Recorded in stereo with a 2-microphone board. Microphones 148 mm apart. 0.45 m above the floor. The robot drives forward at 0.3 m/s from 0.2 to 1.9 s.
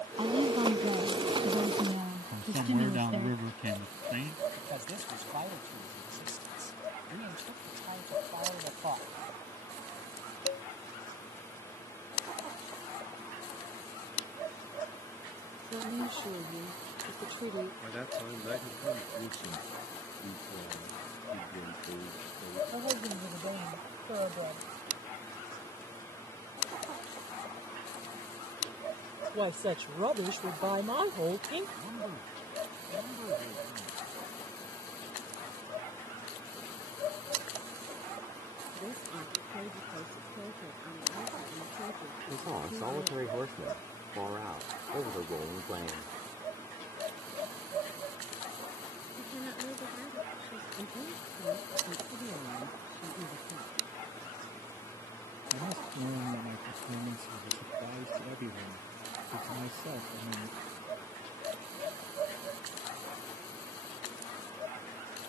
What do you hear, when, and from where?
0.2 s a woman speaking: 40° right (ahead or behind); by 3.3 s 45° right (ahead or behind)
2.3 s a man speaking: 65° right (ahead or behind)
4.6 s a man speaking: 55° right (ahead or behind)
10.4 s a cowbell: 70° left (ahead or behind)
15.7 s a woman speaking: 35° right (ahead or behind)
17.8 s a man speaking: centre (ahead or behind)
19.1 s a man speaking: 55° left (ahead or behind)
22.7 s a woman speaking: 45° right (ahead or behind)
29.3 s a woman speaking: 35° right (ahead or behind)
31.8 s a man speaking: 30° right (ahead or behind)
38.8 s a woman speaking: 10° right (ahead or behind)
42.3 s a man speaking: 20° right (ahead or behind)
49.2 s a woman speaking: 5° right (ahead or behind)
50.8 s a woman speaking: 10° right (ahead or behind)
55.5 s a man speaking: 70° right (ahead or behind)